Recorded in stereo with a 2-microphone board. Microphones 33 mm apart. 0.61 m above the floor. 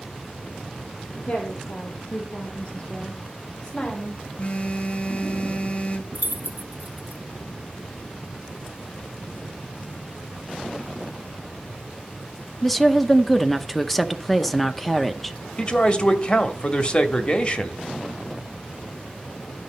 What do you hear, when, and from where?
1.3 s a woman speaking: 60° left (ahead or behind), 2.5 m; by 4.3 s 25° left (ahead or behind), 3 m
4.4 s a phone buzzing: 40° left (ahead or behind), 0.7 m
6.2 s keys jangling: 70° right (ahead or behind), 1.3 m
12.6 s a woman speaking: 5° left (ahead or behind), 0.8 m
15.6 s a man speaking: 30° left (ahead or behind), 1.1 m